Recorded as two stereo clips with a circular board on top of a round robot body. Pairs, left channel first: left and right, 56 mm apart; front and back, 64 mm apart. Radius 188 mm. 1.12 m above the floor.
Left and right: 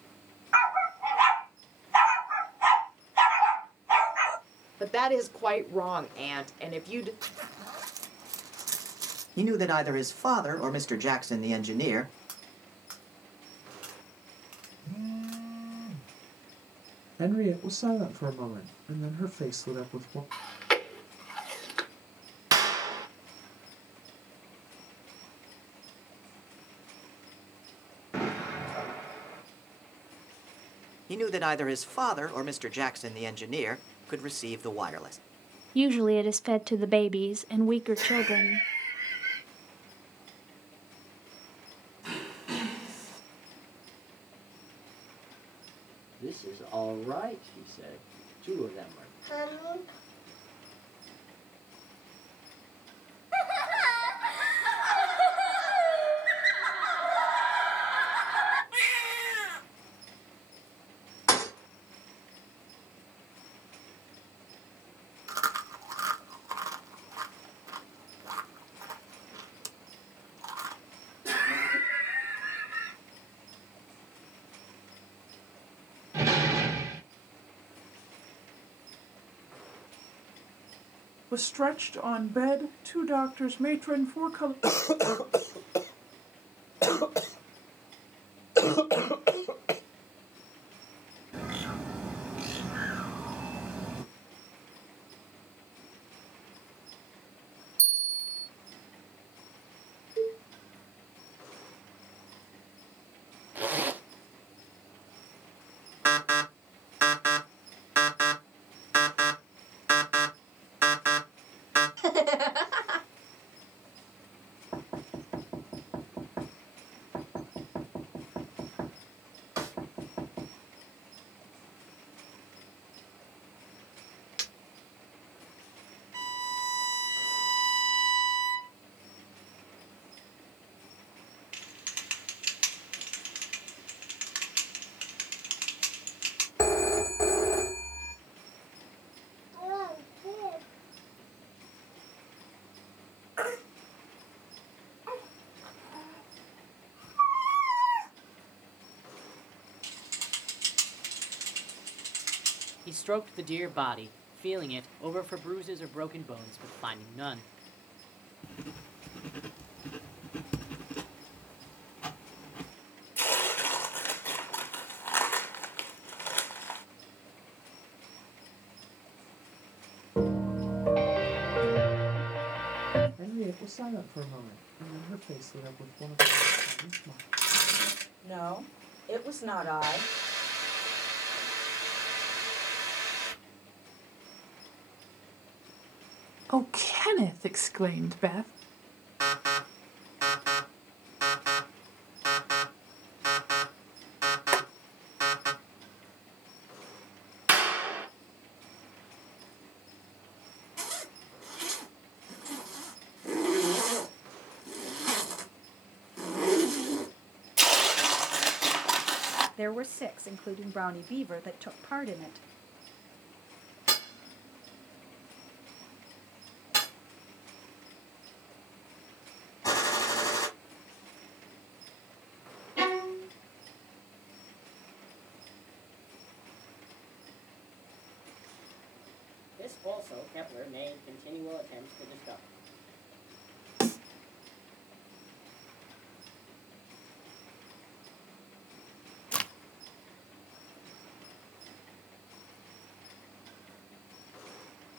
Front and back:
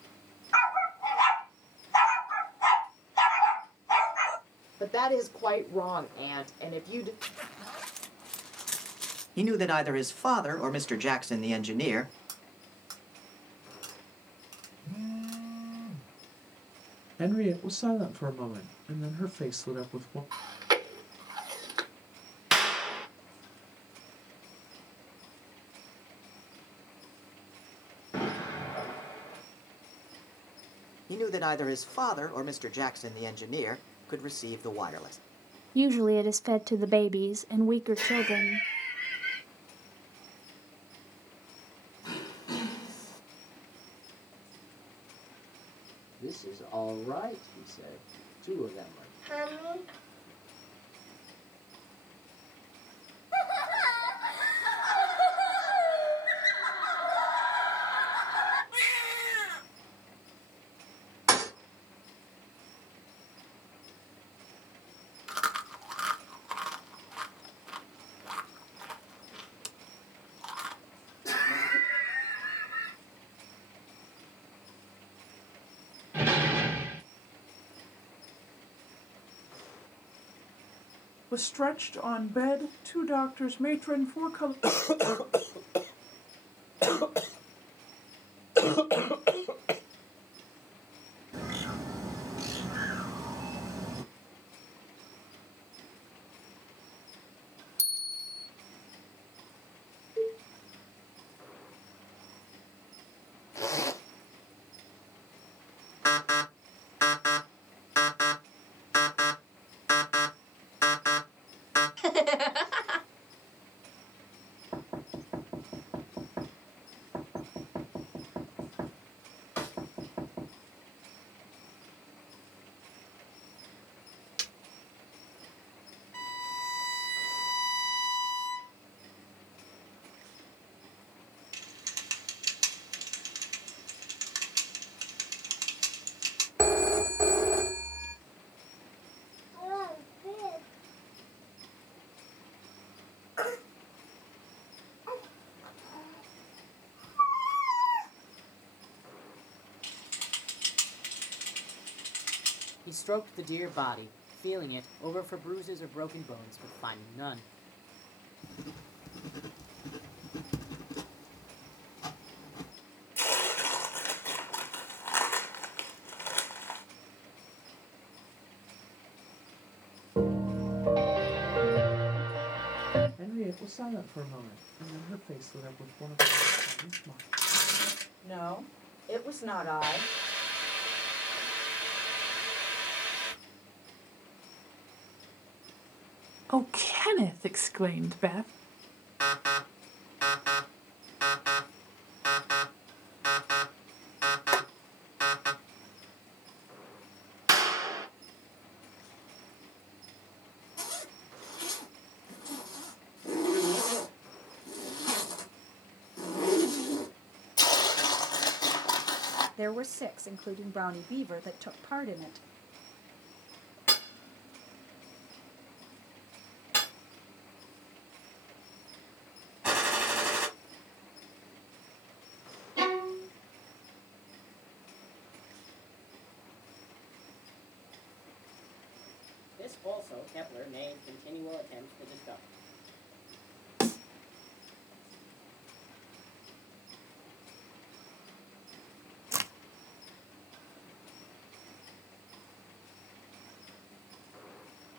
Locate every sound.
0.5 s a dog barking: 35° right, 1.7 m
4.8 s a woman speaking: 5° left, 0.9 m
7.2 s a zipper: 80° right, 0.6 m
9.4 s a man speaking: 95° right, 1.3 m
12.3 s cutlery clinking: 160° right, 0.7 m
14.8 s a phone buzzing: 110° right, 1.5 m
17.2 s a woman speaking: 95° right, 1.0 m
20.3 s chewing: 170° left, 0.9 m
22.5 s a clap: 95° right, 0.7 m
28.1 s an explosion: straight ahead, 0.6 m
31.1 s a man speaking: straight ahead, 0.8 m
35.8 s a woman speaking: 165° right, 0.5 m
38.0 s laughter: 75° right, 1.9 m
42.0 s throat clearing: 5° right, 1.6 m
46.2 s a man speaking: 25° right, 1.3 m
49.2 s a child speaking: 110° left, 0.8 m
53.3 s laughter: 5° right, 0.7 m
58.7 s a baby crying: 15° right, 1.1 m
61.3 s a thud: 140° left, 1.0 m
65.3 s chewing: 100° right, 1.0 m
71.2 s laughter: 40° right, 2 m
76.1 s a door slam: 120° right, 1.5 m
81.3 s a woman speaking: 50° right, 1.2 m
84.6 s a cough: 55° left, 0.6 m
91.3 s a bird: 155° right, 1.5 m
97.8 s a bell: 45° right, 2.5 m
100.2 s a cowbell: 55° right, 2.5 m
103.5 s a zipper: 35° right, 0.9 m
106.0 s an alarm: 45° right, 3 m
112.0 s laughter: 90° right, 1.5 m
114.7 s knocking: 140° right, 1.6 m
119.6 s a snare drum: 60° right, 2.5 m
124.4 s breaking glass: 165° right, 0.8 m
126.1 s a violin: 60° right, 2.5 m
131.5 s typing on a keyboard: 155° right, 0.9 m
136.6 s a phone ringing: 135° left, 0.8 m
139.5 s a child speaking: 65° right, 0.7 m
143.4 s a baby crying: 35° right, 1.4 m
149.8 s typing on a keyboard: 70° right, 1.3 m
152.9 s a man speaking: 15° right, 0.9 m
158.4 s writing: 20° left, 0.6 m
163.2 s tearing paper: 45° left, 0.7 m
170.2 s a piano: 170° left, 0.9 m
173.2 s a woman speaking: 100° right, 0.9 m
176.2 s crushing: 45° right, 2.5 m
178.2 s a woman speaking: 55° right, 2.5 m
179.8 s a hiss: 110° right, 1.7 m
186.5 s a woman speaking: 125° right, 0.7 m
189.2 s an alarm: 65° right, 2.5 m
194.5 s boiling: 35° right, 1.4 m
197.5 s a clap: 150° right, 1.2 m
200.8 s a zipper: 10° right, 2.0 m
207.6 s tearing paper: 5° right, 0.6 m
209.6 s a woman speaking: 155° right, 0.6 m
213.9 s hammering: 55° right, 0.8 m
219.6 s a gunshot: 115° left, 1.0 m
222.8 s a violin: 150° right, 0.8 m
229.6 s a man speaking: 55° right, 2.5 m
233.8 s a snare drum: 130° right, 1.7 m
239.3 s a crack: 155° left, 0.7 m